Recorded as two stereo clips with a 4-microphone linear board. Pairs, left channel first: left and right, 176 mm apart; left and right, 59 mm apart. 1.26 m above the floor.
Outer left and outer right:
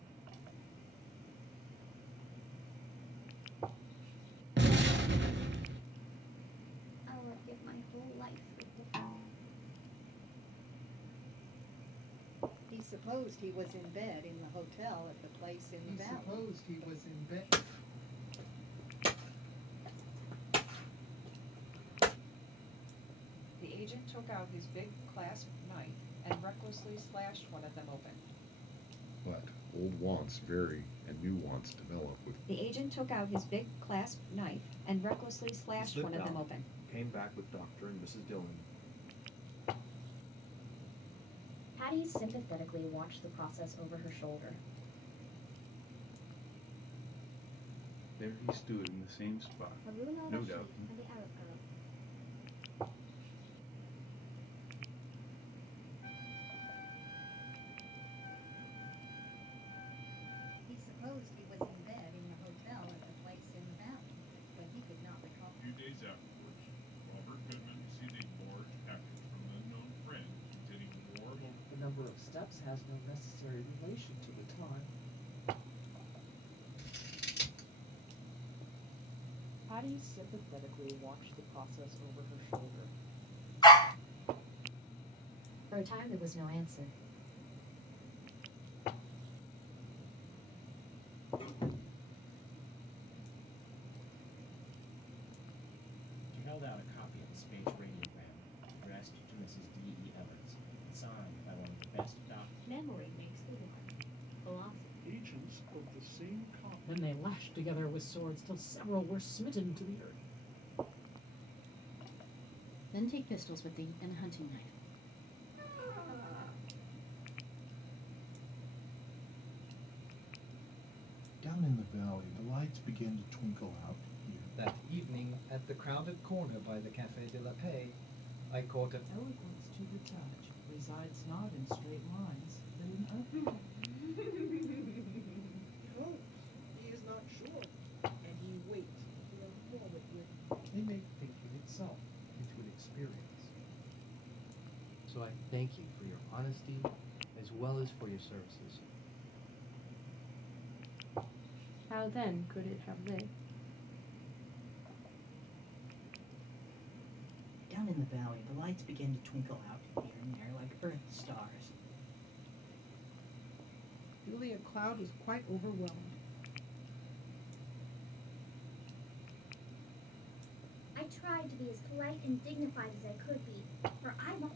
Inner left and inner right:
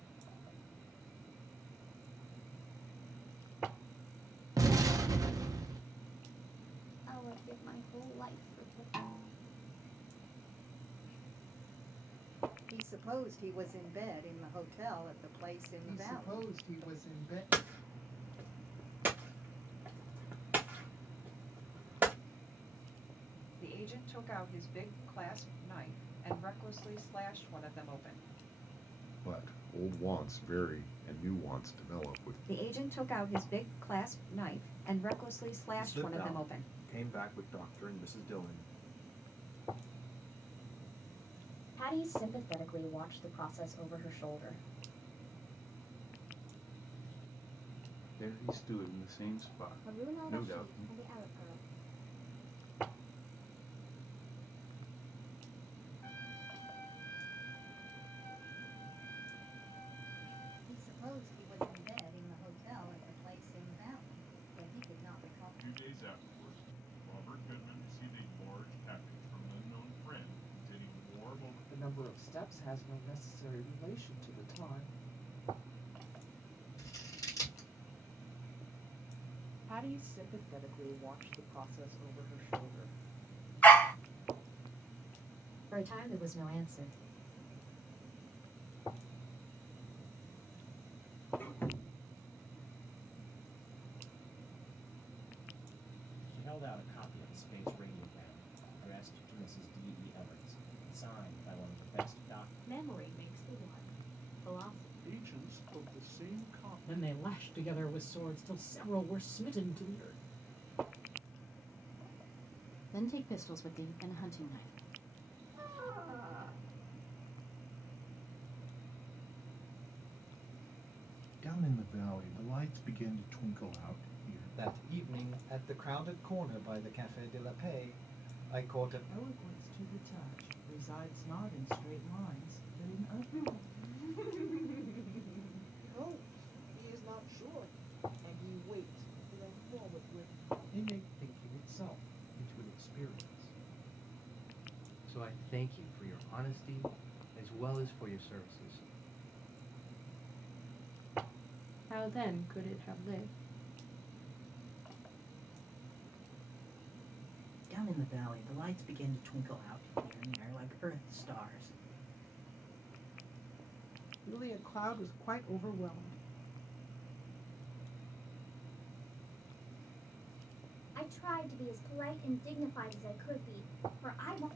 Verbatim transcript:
I will give my whole life for football. He supposed he was in bed in the hotel at the place in the valley. He supposed he was in bed. The agent took out his big clasp knife and recklessly slashed one of them open. But old wants vary and new wants develop with... The agent took out his big clasp knife and recklessly slashed one of them open. Came back with Doctor and Missus Dillon. Patty sympathetically watched the process over her shoulder. There he stood in the same spot, no doubt. And the Arab girl. He supposed he was in bed in the hotel at the place in the valley, but he could not recover. A few days afterwards, Robert Goodman received a large package from an unknown friend containing more motor... The number of steps has no necessary relation to the time. Patty sympathetically watched the process over her shoulder. For a time, there was no answer. She held out a copy of a space radiogram, addressed to Missus D E Evans, and signed by one of the best doc... Memory makes the one. Philosophy. Agents of the same copy. Then they lashed together with swords till several were smitten to the earth. Then take pistols with thee and a hunting knife. Down in the valley, the lights began to twinkle out here. That evening, at the crowded corner by the Café de la Paix, I caught an... Eloquence to the touch resides not in straight lines, but in... He knows. He is not sure. And he waits for the moment when... They make thinking itself into an experience. So I thank you for your honesty as well as for your services. How then could it have lived? Down in the valley, the lights began to twinkle out here and there like Earth stars. Julia Cloud was quite overwhelmed. I tried to be as polite and dignified as I could be, for I want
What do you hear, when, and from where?
4.6 s an explosion: 80° right, 0.5 m
7.1 s a woman speaking: 65° left (ahead or behind), 1.0 m
8.9 s a snare drum: centre (ahead or behind), 0.8 m
12.7 s a woman speaking: 40° right (ahead or behind), 0.7 m
15.9 s a woman speaking: 55° left (ahead or behind), 1.1 m
17.5 s hammering: 30° right (ahead or behind), 0.9 m
23.6 s a woman speaking: 30° left (ahead or behind), 1.1 m
29.2 s a man speaking: 60° left (ahead or behind), 0.5 m
32.5 s a woman speaking: 40° left (ahead or behind), 0.7 m
35.8 s a man speaking: 40° left (ahead or behind), 1.2 m
41.8 s a woman speaking: 65° left (ahead or behind), 1.1 m
48.2 s a man speaking: 75° left (ahead or behind), 0.8 m
49.9 s a woman speaking: 40° right (ahead or behind), 0.5 m
56.0 s a trumpet: 45° left (ahead or behind), 1.3 m
60.7 s a woman speaking: 50° right (ahead or behind), 1.0 m
65.6 s a man speaking: 75° left (ahead or behind), 1.4 m
71.7 s a woman speaking: 65° left (ahead or behind), 1.0 m
76.8 s scissors: 75° left (ahead or behind), 1.1 m
79.7 s a woman speaking: 25° right (ahead or behind), 0.6 m
83.6 s a dog barking: 25° left (ahead or behind), 0.7 m
85.7 s a woman speaking: 25° right (ahead or behind), 1.0 m
91.3 s a squeak: 30° left (ahead or behind), 0.5 m
96.3 s a man speaking: 75° left (ahead or behind), 1.3 m
102.7 s a woman speaking: 40° left (ahead or behind), 1.0 m
105.0 s a man speaking: 50° right (ahead or behind), 0.7 m
106.9 s a man speaking: 25° left (ahead or behind), 0.8 m
112.9 s a woman speaking: 55° left (ahead or behind), 0.7 m
115.5 s a squeak: 65° right (ahead or behind), 0.6 m
121.4 s a man speaking: 30° left (ahead or behind), 0.9 m
124.6 s a man speaking: 60° right (ahead or behind), 1.1 m
129.1 s a woman speaking: 30° left (ahead or behind), 1.2 m
133.3 s laughter: 65° left (ahead or behind), 1.5 m
135.8 s a woman speaking: 80° right, 0.9 m
140.7 s a man speaking: 20° left (ahead or behind), 0.9 m
145.1 s a man speaking: 30° left (ahead or behind), 0.7 m
151.9 s a woman speaking: 5° left (ahead or behind), 0.7 m
157.7 s a man speaking: 35° right (ahead or behind), 0.8 m
164.3 s a woman speaking: 55° left (ahead or behind), 0.6 m
170.9 s a woman speaking: 55° left (ahead or behind), 1.1 m